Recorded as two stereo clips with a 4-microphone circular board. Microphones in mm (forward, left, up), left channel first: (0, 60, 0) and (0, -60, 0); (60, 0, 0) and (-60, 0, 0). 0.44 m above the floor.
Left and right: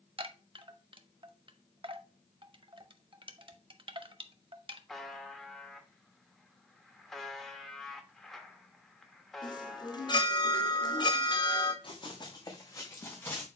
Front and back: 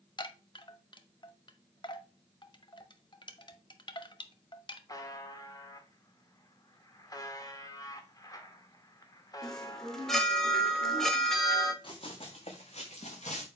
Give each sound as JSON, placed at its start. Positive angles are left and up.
{"t": 0.2, "sound": "a chime", "azimuth_deg": -50, "distance_m": 0.7}
{"t": 4.9, "sound": "a buzzer", "azimuth_deg": 5, "distance_m": 0.9}
{"t": 9.4, "sound": "a chime", "azimuth_deg": 85, "distance_m": 0.9}
{"t": 11.8, "sound": "running footsteps", "azimuth_deg": 45, "distance_m": 1.7}